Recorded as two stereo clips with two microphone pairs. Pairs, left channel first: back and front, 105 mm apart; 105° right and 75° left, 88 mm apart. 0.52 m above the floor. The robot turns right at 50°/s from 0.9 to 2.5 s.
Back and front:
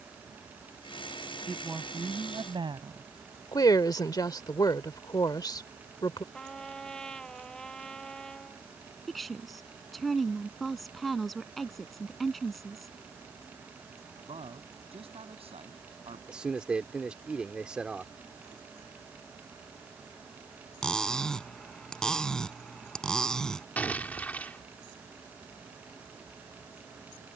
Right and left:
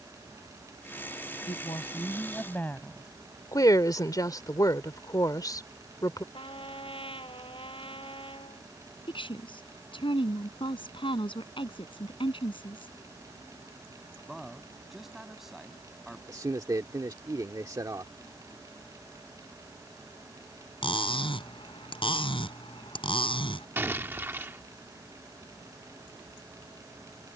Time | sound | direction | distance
1.5 | a woman speaking | 90° right | ?
3.5 | a woman speaking | 140° right | ?
6.3 | a trumpet | 100° right | ?
9.1 | a woman speaking | 90° right | ?
14.2 | a man speaking | 15° right | ?
16.3 | a man speaking | 75° left | ?
20.8 | cutlery clinking | 95° right | ?
23.8 | an explosion | 115° left | ?